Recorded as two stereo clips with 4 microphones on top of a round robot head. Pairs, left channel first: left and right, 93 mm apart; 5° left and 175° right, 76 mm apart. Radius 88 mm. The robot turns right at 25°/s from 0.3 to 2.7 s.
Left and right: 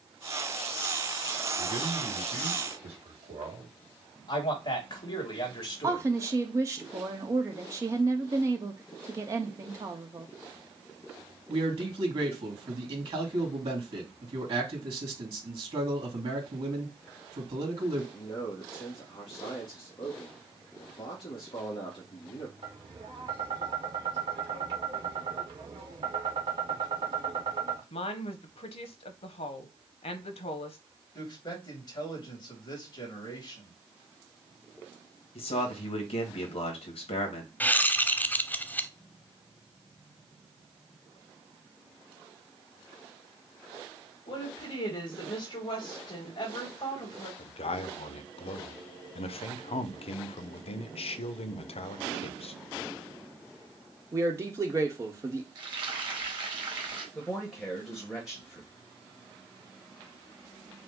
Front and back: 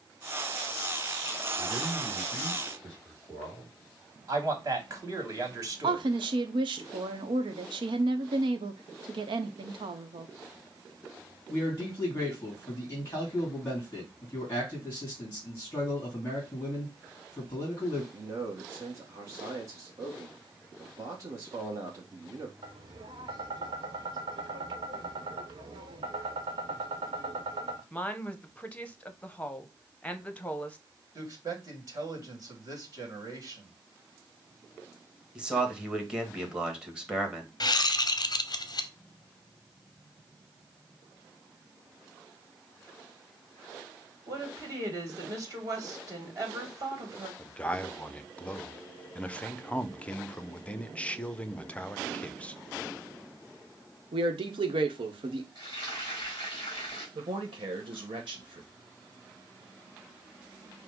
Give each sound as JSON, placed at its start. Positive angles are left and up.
{"t": 1.6, "sound": "a man speaking", "azimuth_deg": -100, "distance_m": 2.0}
{"t": 4.3, "sound": "a man speaking", "azimuth_deg": 140, "distance_m": 1.9}
{"t": 5.8, "sound": "a woman speaking", "azimuth_deg": -150, "distance_m": 0.7}
{"t": 11.5, "sound": "a man speaking", "azimuth_deg": -60, "distance_m": 2.5}
{"t": 18.1, "sound": "a man speaking", "azimuth_deg": 135, "distance_m": 0.9}
{"t": 22.6, "sound": "tapping", "azimuth_deg": -140, "distance_m": 0.9}
{"t": 27.9, "sound": "a woman speaking", "azimuth_deg": 75, "distance_m": 0.8}
{"t": 31.1, "sound": "a man speaking", "azimuth_deg": 140, "distance_m": 1.8}
{"t": 35.4, "sound": "a man speaking", "azimuth_deg": 105, "distance_m": 1.4}
{"t": 37.6, "sound": "a whoosh", "azimuth_deg": 20, "distance_m": 0.6}
{"t": 44.3, "sound": "a woman speaking", "azimuth_deg": 135, "distance_m": 2.0}
{"t": 47.4, "sound": "a man speaking", "azimuth_deg": 80, "distance_m": 0.6}
{"t": 54.1, "sound": "a man speaking", "azimuth_deg": -155, "distance_m": 0.8}
{"t": 55.5, "sound": "frying", "azimuth_deg": -55, "distance_m": 1.4}
{"t": 57.1, "sound": "a man speaking", "azimuth_deg": 175, "distance_m": 1.1}